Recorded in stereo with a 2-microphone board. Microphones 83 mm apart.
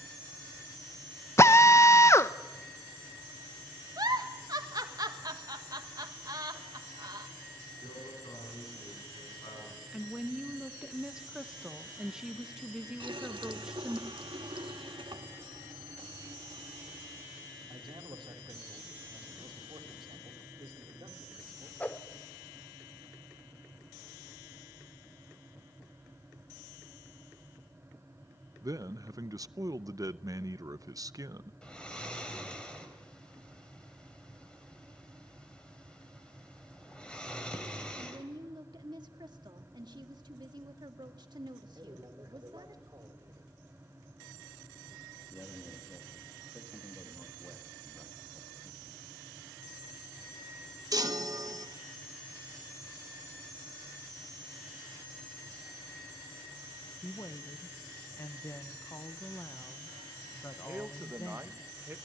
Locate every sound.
1.4 s a drill: 35° left (ahead or behind), 0.6 m
4.0 s a giggle: 50° right (ahead or behind), 1.5 m
7.8 s a man speaking: 90° left, 9 m
9.9 s a woman speaking: 10° right (ahead or behind), 1.0 m
13.0 s a running tap: 80° right, 1.0 m
17.7 s a man speaking: 80° right, 2.5 m
21.8 s a whoosh: 15° left (ahead or behind), 0.9 m
28.6 s a man speaking: 45° right (ahead or behind), 0.5 m
31.6 s snoring: 10° left (ahead or behind), 3 m
38.0 s a woman speaking: 60° right (ahead or behind), 1.7 m
41.8 s a man speaking: 50° right (ahead or behind), 3 m
45.3 s a man speaking: 20° left (ahead or behind), 2 m
50.9 s a chime: 50° right (ahead or behind), 1.2 m
57.0 s a woman speaking: 40° left (ahead or behind), 0.8 m
60.6 s a man speaking: 25° right (ahead or behind), 1.0 m